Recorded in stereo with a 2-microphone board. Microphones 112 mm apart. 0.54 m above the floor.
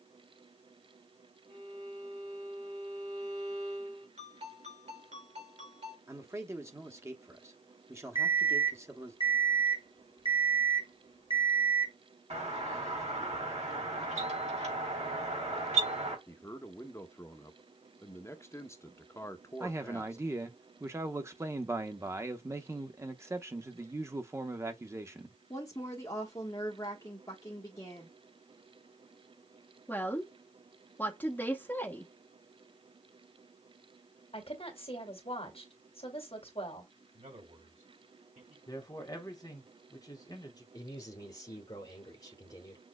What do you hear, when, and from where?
1.5 s a violin: 70° right (ahead or behind), 2.5 m
4.2 s a ringtone: 75° right (ahead or behind), 3 m
6.1 s a man speaking: 25° right (ahead or behind), 1.0 m
8.2 s an alarm clock: 50° left (ahead or behind), 1.1 m
12.3 s a doorbell: 70° right (ahead or behind), 3 m
16.3 s a man speaking: 25° left (ahead or behind), 0.7 m
19.6 s a man speaking: 20° right (ahead or behind), 0.7 m
25.5 s a woman speaking: 30° left (ahead or behind), 1.1 m
29.9 s a woman speaking: 15° left (ahead or behind), 0.9 m
34.3 s a woman speaking: 55° left (ahead or behind), 2 m
37.1 s a man speaking: 75° right (ahead or behind), 2.5 m
38.7 s a man speaking: 35° left (ahead or behind), 1.6 m
40.7 s a man speaking: 40° left (ahead or behind), 1.0 m